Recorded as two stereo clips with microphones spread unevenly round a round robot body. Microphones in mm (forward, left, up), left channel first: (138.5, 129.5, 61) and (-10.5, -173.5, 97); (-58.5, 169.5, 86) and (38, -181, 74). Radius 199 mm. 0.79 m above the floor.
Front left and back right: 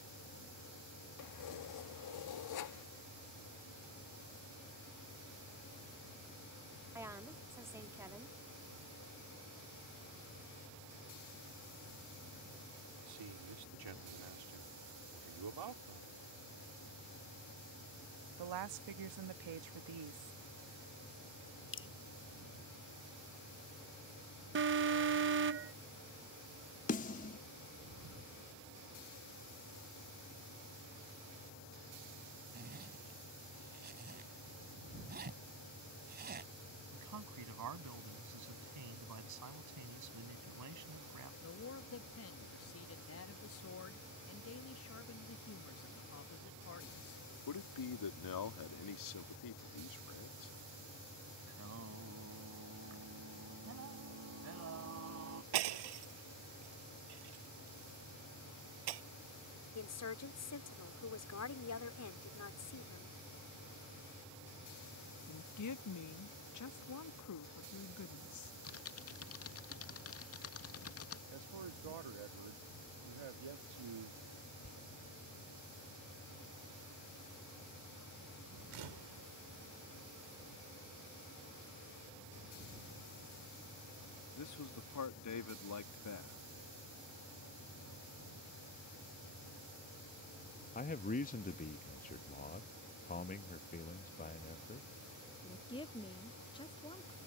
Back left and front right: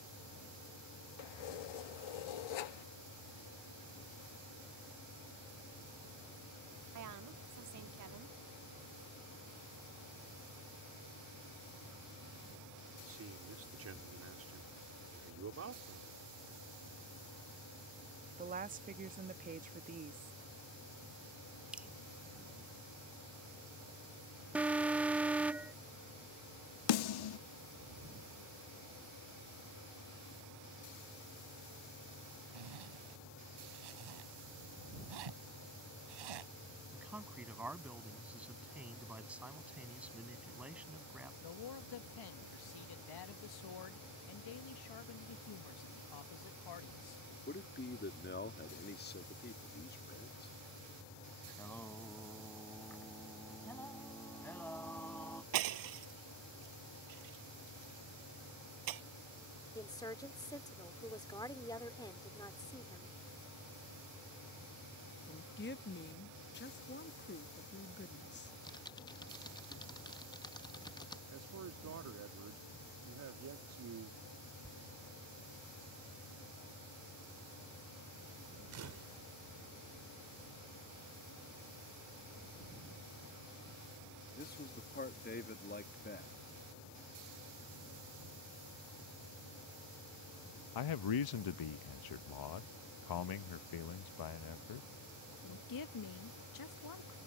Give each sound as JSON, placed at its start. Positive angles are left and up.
{"t": 1.2, "sound": "keys jangling", "azimuth_deg": 95}
{"t": 7.0, "sound": "a woman speaking", "azimuth_deg": -30}
{"t": 13.1, "sound": "a man speaking", "azimuth_deg": -125}
{"t": 18.4, "sound": "a woman speaking", "azimuth_deg": -140}
{"t": 21.7, "sound": "dripping", "azimuth_deg": 10}
{"t": 24.6, "sound": "an alarm", "azimuth_deg": -155}
{"t": 26.9, "sound": "a snare drum", "azimuth_deg": 135}
{"t": 32.5, "sound": "a zipper", "azimuth_deg": -55}
{"t": 36.9, "sound": "a man speaking", "azimuth_deg": -160}
{"t": 41.4, "sound": "a man speaking", "azimuth_deg": 105}
{"t": 47.5, "sound": "a man speaking", "azimuth_deg": 40}
{"t": 51.5, "sound": "singing", "azimuth_deg": -170}
{"t": 55.5, "sound": "breaking glass", "azimuth_deg": -110}
{"t": 59.8, "sound": "a woman speaking", "azimuth_deg": 25}
{"t": 65.3, "sound": "a woman speaking", "azimuth_deg": 45}
{"t": 68.5, "sound": "typing on a keyboard", "azimuth_deg": 25}
{"t": 71.3, "sound": "a man speaking", "azimuth_deg": -120}
{"t": 74.6, "sound": "a door slam", "azimuth_deg": 20}
{"t": 78.7, "sound": "a camera shutter", "azimuth_deg": -125}
{"t": 84.3, "sound": "a man speaking", "azimuth_deg": 40}
{"t": 90.8, "sound": "a man speaking", "azimuth_deg": 125}
{"t": 95.4, "sound": "a woman speaking", "azimuth_deg": 135}